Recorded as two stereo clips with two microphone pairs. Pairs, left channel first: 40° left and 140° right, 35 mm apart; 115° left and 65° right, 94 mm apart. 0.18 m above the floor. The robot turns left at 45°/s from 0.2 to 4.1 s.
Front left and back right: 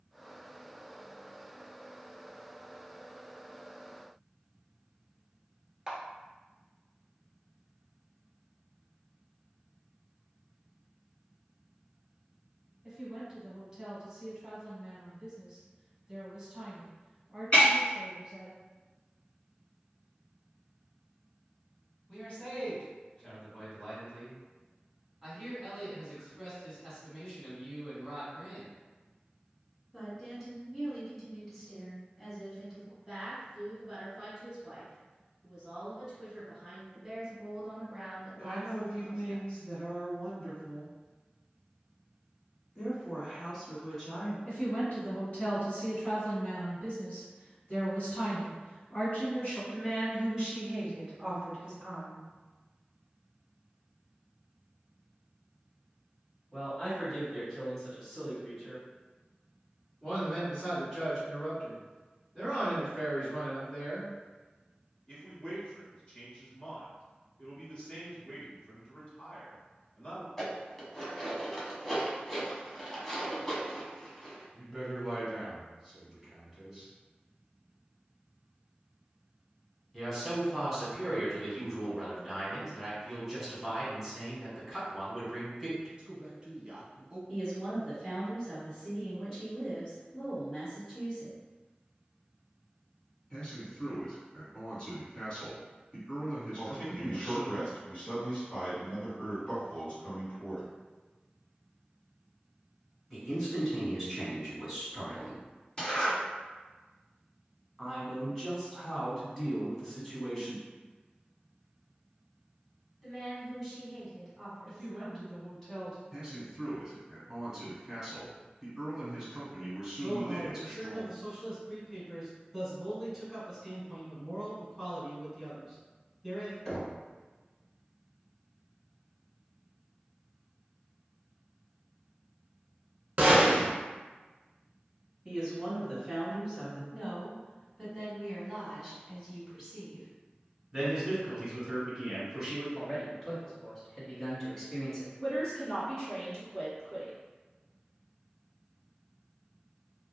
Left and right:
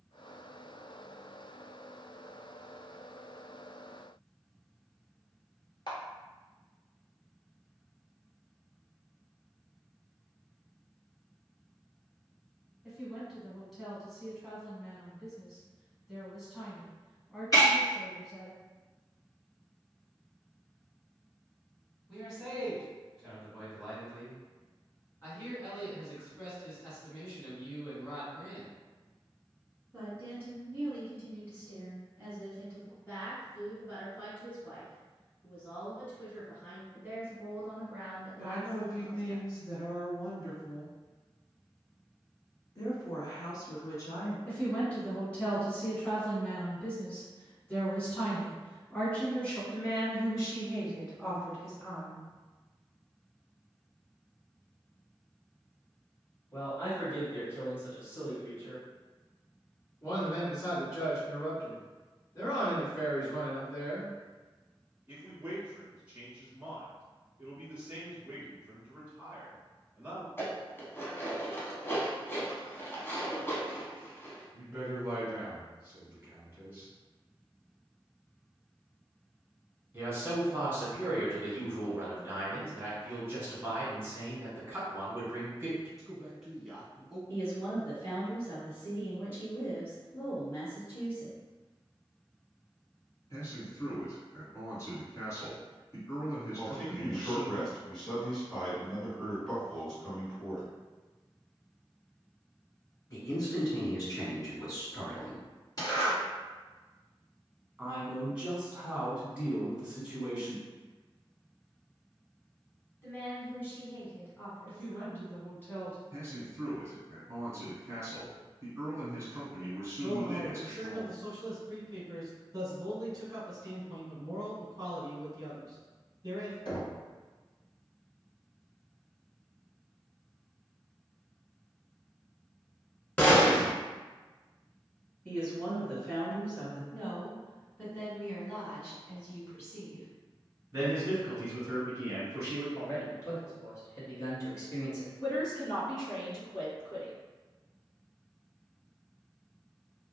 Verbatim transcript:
If he went to the hotel to see a traveling man on business, there was Tiny. Archie would say it was a We are saved! shouted the boy delightedly. I hear Elliot has expressed his estimation of you and Rod Grant. But Danton merely continued to stare, as if into the back flew the butterfly to his wife, who was all of a twitter behind the bear's mold on the brow that I know a few things that are wonderful. Therefore, a house with which I am. If he went to the hotel to see a traveling man on business, there was Tiny, arching her shoulders. The man whom she hated offered his arm. Well, I forgive your killing such a silly creature. One of the men beside the judge interrupted. There aren't any fairies running up there. If we wait for him to change his mind, it'll be the same as waiting for him to retire. And that'll... You'd better lie down, said the Countess. They are so far superior to the usual run of diamonds that I feel justified in saying that the cut one would bring fifty... Let's go back to the yacht and... Oh. He is one of the founders of the city in which he lives, Lowell, Massachusetts. Passing through it, at odds in the castle, the Earl and his While company taking a short seen... rest, we suddenly spied another herd of buffaloes coming toward us. The instantaneous change was startling. I know just how to deal with the situation. The man whom she hated offered If he went to the hotel to... Passing through it, at odds in the castle, the Earl and his company were soon Lowell, within its control. The chairman of the socialist Free Papers thus boldly took up a standpoint of moral equality with the others. Therein... He is one of the founders of the... No, but then we are lodged, as you perceive. Then his difficulties with her began, for she would... Already, Teufelsbräuch had begun to experience it. Quitters cannot be trained to quit quitting.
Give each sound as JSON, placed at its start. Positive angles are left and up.
{"t": 5.9, "sound": "a camera shutter", "azimuth_deg": 145, "distance_m": 0.9}
{"t": 12.8, "sound": "a woman speaking", "azimuth_deg": -145, "distance_m": 1.0}
{"t": 17.5, "sound": "breaking glass", "azimuth_deg": 75, "distance_m": 1.0}
{"t": 22.1, "sound": "a man speaking", "azimuth_deg": 20, "distance_m": 2.0}
{"t": 25.2, "sound": "a man speaking", "azimuth_deg": 125, "distance_m": 1.5}
{"t": 29.9, "sound": "a woman speaking", "azimuth_deg": -50, "distance_m": 1.1}
{"t": 33.1, "sound": "a woman speaking", "azimuth_deg": 140, "distance_m": 1.0}
{"t": 36.9, "sound": "a woman speaking", "azimuth_deg": -100, "distance_m": 1.2}
{"t": 38.4, "sound": "a woman speaking", "azimuth_deg": 80, "distance_m": 1.8}
{"t": 42.8, "sound": "a woman speaking", "azimuth_deg": 120, "distance_m": 1.3}
{"t": 44.5, "sound": "a woman speaking", "azimuth_deg": 40, "distance_m": 1.8}
{"t": 49.7, "sound": "a woman speaking", "azimuth_deg": 175, "distance_m": 1.7}
{"t": 56.5, "sound": "a man speaking", "azimuth_deg": 110, "distance_m": 1.5}
{"t": 60.0, "sound": "a man speaking", "azimuth_deg": 115, "distance_m": 1.6}
{"t": 65.1, "sound": "a man speaking", "azimuth_deg": 0, "distance_m": 1.3}
{"t": 70.4, "sound": "dishes clattering", "azimuth_deg": 105, "distance_m": 0.7}
{"t": 74.5, "sound": "a man speaking", "azimuth_deg": -75, "distance_m": 1.0}
{"t": 79.9, "sound": "a man speaking", "azimuth_deg": -45, "distance_m": 1.2}
{"t": 86.0, "sound": "a man speaking", "azimuth_deg": -150, "distance_m": 1.1}
{"t": 87.3, "sound": "a woman speaking", "azimuth_deg": 105, "distance_m": 1.3}
{"t": 93.3, "sound": "a man speaking", "azimuth_deg": 85, "distance_m": 1.3}
{"t": 96.5, "sound": "a man speaking", "azimuth_deg": 20, "distance_m": 2.0}
{"t": 103.1, "sound": "a man speaking", "azimuth_deg": 125, "distance_m": 1.9}
{"t": 105.8, "sound": "a zipper", "azimuth_deg": 95, "distance_m": 1.5}
{"t": 107.8, "sound": "a man speaking", "azimuth_deg": -10, "distance_m": 1.2}
{"t": 113.0, "sound": "a woman speaking", "azimuth_deg": 120, "distance_m": 1.1}
{"t": 114.7, "sound": "a woman speaking", "azimuth_deg": 100, "distance_m": 1.2}
{"t": 116.1, "sound": "a man speaking", "azimuth_deg": -70, "distance_m": 1.1}
{"t": 120.0, "sound": "a man speaking", "azimuth_deg": -50, "distance_m": 1.3}
{"t": 126.7, "sound": "knocking", "azimuth_deg": 110, "distance_m": 2.0}
{"t": 133.2, "sound": "a gunshot", "azimuth_deg": -175, "distance_m": 0.7}
{"t": 135.2, "sound": "a woman speaking", "azimuth_deg": 160, "distance_m": 1.6}
{"t": 136.9, "sound": "a woman speaking", "azimuth_deg": 130, "distance_m": 1.5}
{"t": 140.7, "sound": "a man speaking", "azimuth_deg": -65, "distance_m": 1.0}
{"t": 142.8, "sound": "a man speaking", "azimuth_deg": 115, "distance_m": 1.3}
{"t": 145.2, "sound": "a woman speaking", "azimuth_deg": 105, "distance_m": 1.6}